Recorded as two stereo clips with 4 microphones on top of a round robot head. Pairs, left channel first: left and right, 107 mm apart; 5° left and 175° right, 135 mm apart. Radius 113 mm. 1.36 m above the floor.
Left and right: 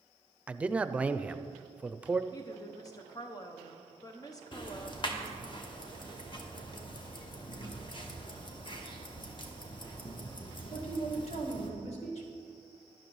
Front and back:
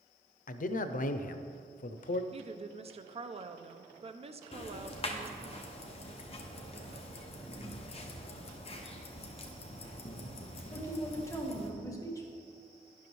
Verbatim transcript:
I did not blame him for the poor... Neither did Mister Carlyle, but Miss Carlyle... What do you want to tell me about my speech?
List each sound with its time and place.
0.5 s a man speaking: 10° right, 0.6 m
2.3 s a woman speaking: 145° left, 0.7 m
4.5 s ticking: 50° left, 0.9 m
10.7 s a man speaking: 70° left, 1.9 m